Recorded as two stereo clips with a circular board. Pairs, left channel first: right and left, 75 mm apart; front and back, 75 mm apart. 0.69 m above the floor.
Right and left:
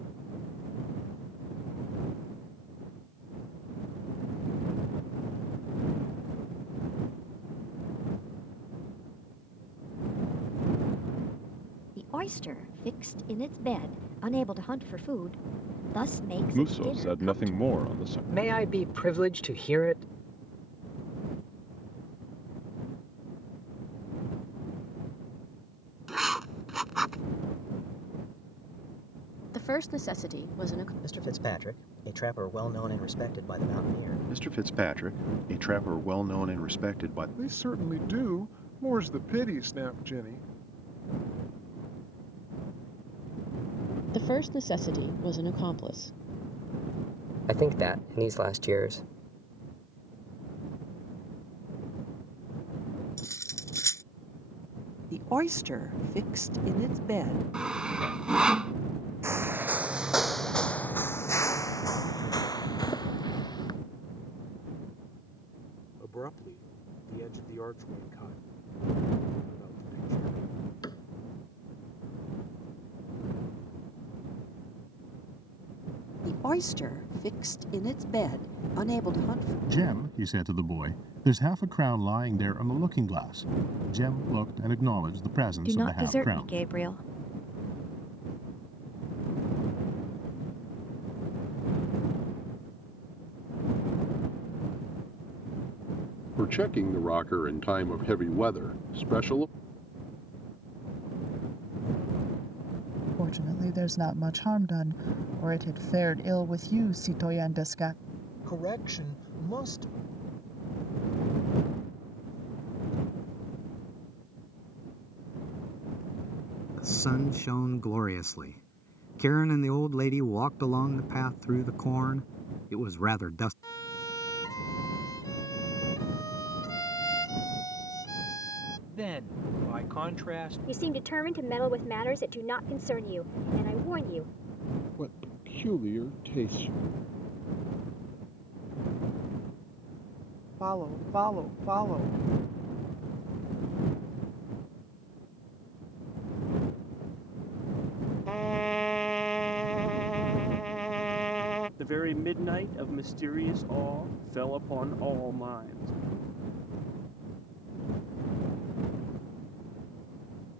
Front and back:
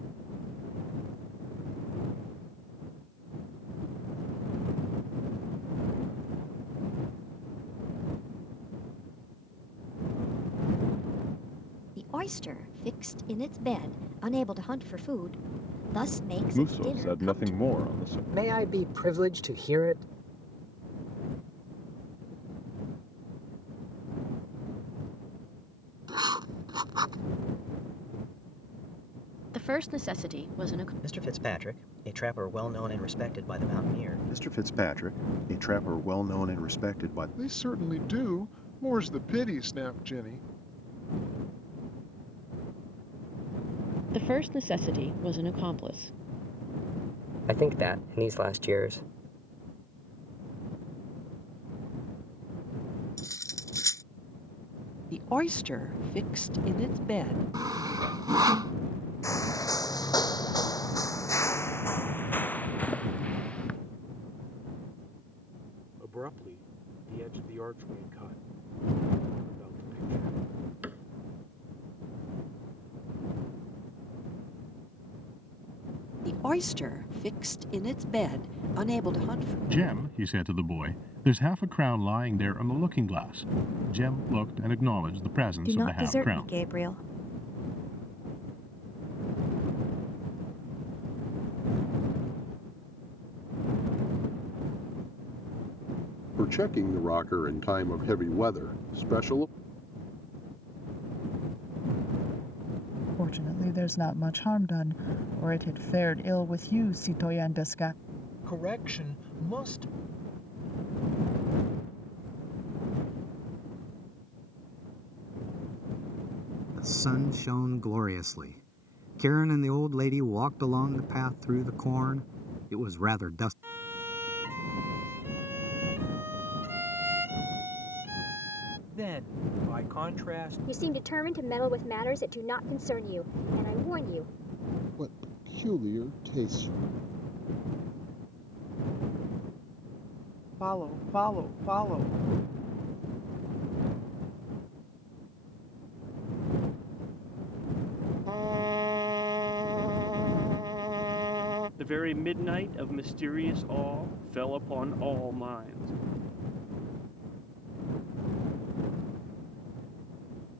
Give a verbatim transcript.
The oyster, fixed in its bed, unable to hunt for food, thus makes its dinner. Musso said nothing more on the subject. May I be privileged to hear it? The first necessity was an... Mister Fitzpatrick, a trapper well known and respected by the mountaineer. Mister Fitzpatrick, a trapper well known and respected by... They certainly do. More's the pity, snapped Jenny. The first necessity was an accomplice. I think that, in these last years. The oyster, fixed in its bed. Abruptly, the edge of the archway cut. About the picture. The oyster, fixed in its bed, unable to hunt for... Jem, he said to the boy, there's half a crown lying there on the looking glass. Jem looked and acknowledged the presence of the half crown. Do not desert me, Gabriel. For checking the rocker in time of heavy weather, special... Fortunately, there's not much harm done, or it had fared ill with you, Citoyen Descamps. Correction must... The sun shone gloriously. Karen and the old lady walked along the path through the corn. It was rather dusty. Then, by contrast... You seem determined to meddle with matters that do not concern you, and I warn you. What peculiar taste. Follow, follow, follow. The very midnight of mysterious awe fell upon all minds.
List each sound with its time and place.
12.0 s a woman speaking: 70° right
16.5 s a man speaking: 5° right
18.3 s a man speaking: 160° right
26.1 s writing: 175° left
29.5 s a woman speaking: 105° right
31.0 s a man speaking: 80° right
34.3 s a man speaking: 25° left
37.4 s a man speaking: 70° left
44.1 s a woman speaking: 110° right
47.5 s a man speaking: 125° left
53.2 s cutlery clinking: 45° right
55.1 s a woman speaking: 65° left
57.5 s sawing: 165° left
59.2 s footsteps: 40° left; by 63.8 s 75° right
66.0 s a man speaking: 125° right
70.8 s a cupboard door: 115° right
76.2 s a woman speaking: 85° right
79.7 s a man speaking: 110° left
85.7 s a woman speaking: 35° right
96.4 s a man speaking: 25° right
103.2 s a woman speaking: 50° left
108.5 s a man speaking: 75° right
116.8 s a man speaking: 140° right
123.6 s a violin: 125° right
128.9 s a man speaking: 155° left
130.7 s a woman speaking: 35° right
135.0 s a man speaking: 155° right
140.6 s a woman speaking: 65° left
148.3 s a trumpet: 170° right
151.8 s a man speaking: 105° left